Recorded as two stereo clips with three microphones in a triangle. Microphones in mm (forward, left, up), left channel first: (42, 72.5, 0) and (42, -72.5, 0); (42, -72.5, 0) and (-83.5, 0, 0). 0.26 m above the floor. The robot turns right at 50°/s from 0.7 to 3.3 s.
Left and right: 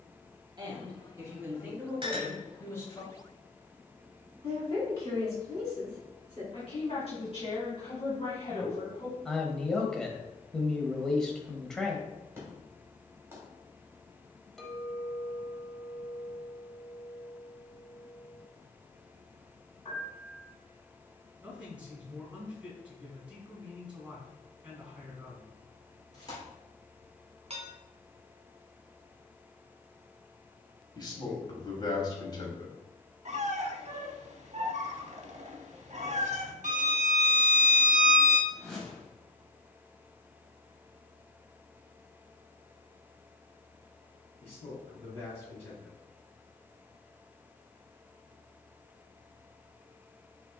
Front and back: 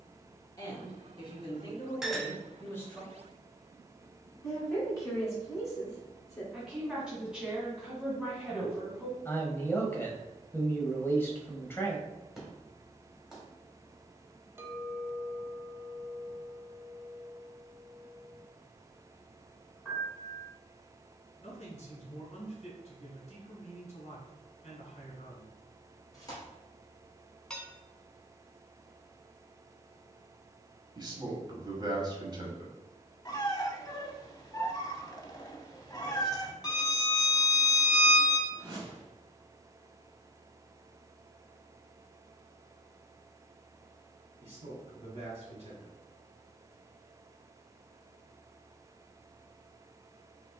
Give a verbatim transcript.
And if you can think of a way, you must try. They're very curious places, said I came back to the chair and covered my head over. I am Nyoka, whom you released from the train. Nothing seems more unfit to give a deeper meaning to life and a higher value. He spoke of the vast contentment. He spoke of the vast contentment.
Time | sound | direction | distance
0.6 | a woman speaking | 70° right | 1.8 m
2.0 | a clink | 125° right | 0.9 m
4.4 | a woman speaking | 35° left | 2 m
6.5 | a woman speaking | 60° left | 1.8 m
9.2 | a man speaking | 10° left | 0.9 m
12.4 | an explosion | 125° right | 1.6 m
14.6 | a clink | 170° left | 0.8 m
19.9 | a piano | 35° left | 2 m
21.4 | a man speaking | 10° right | 1.9 m
26.1 | tearing paper | 30° left | 1.9 m
27.5 | dishes clattering | 120° right | 1.3 m
30.9 | a man speaking | 120° left | 1.3 m
33.2 | a squeak | 90° right | 0.7 m
36.6 | a violin | 90° right | 0.5 m
38.5 | a whoosh | 170° left | 1.4 m
44.4 | a man speaking | 155° left | 1.8 m